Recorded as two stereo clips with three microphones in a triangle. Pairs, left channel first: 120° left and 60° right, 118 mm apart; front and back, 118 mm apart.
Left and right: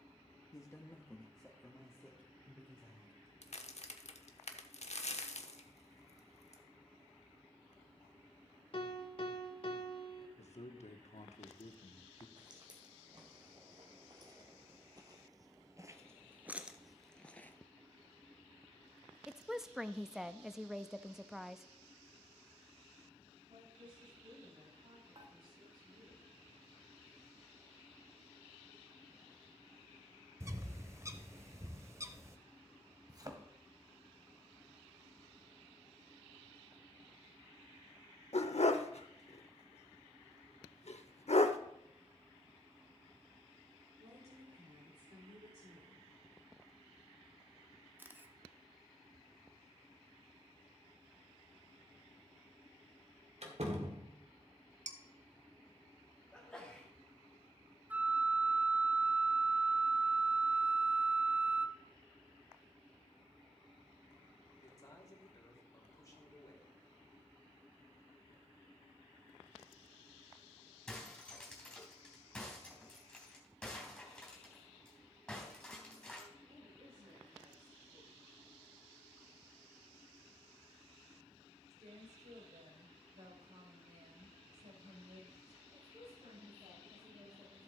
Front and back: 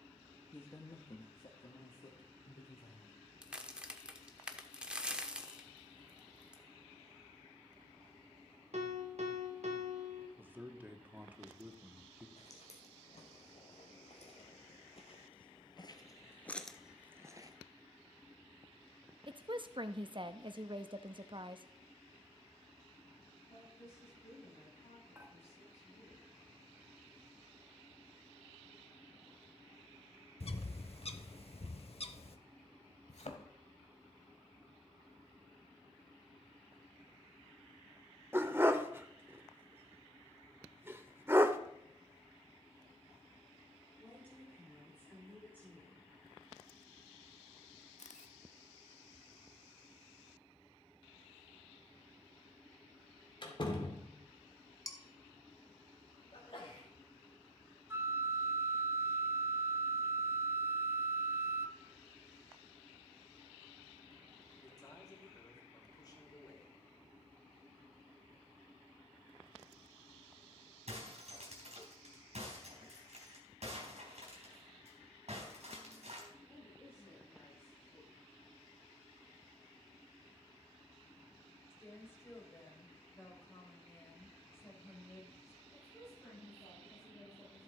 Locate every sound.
0.5 s a man speaking: 75° left, 0.8 m; by 3.3 s 15° left, 3 m
3.4 s a crack: 100° left, 1.1 m
8.7 s a piano: 160° left, 1.2 m
10.4 s a man speaking: 105° left, 1.2 m
12.4 s footsteps: 10° right, 3 m; by 17.6 s straight behind, 0.9 m
19.3 s a woman speaking: 145° right, 0.6 m
23.5 s a woman speaking: 20° right, 8 m
25.1 s dishes clattering: 110° right, 1.6 m
30.4 s a bird: straight ahead, 0.8 m
33.1 s a thud: 5° right, 1.2 m
38.3 s a dog barking: 110° left, 0.8 m
44.0 s a woman speaking: 70° right, 3 m
48.0 s a camera shutter: 10° left, 0.8 m
53.4 s a door slam: 45° right, 2 m
54.9 s dishes clattering: 60° right, 1.0 m
56.3 s a sneeze: 35° left, 1.6 m
57.9 s a flute: 130° right, 0.5 m
64.6 s a man speaking: 60° left, 3 m
70.9 s breaking glass: 155° right, 3.5 m
76.5 s a woman speaking: 65° right, 5 m
81.7 s a woman speaking: 65° right, 3 m
85.7 s a woman speaking: 50° right, 7 m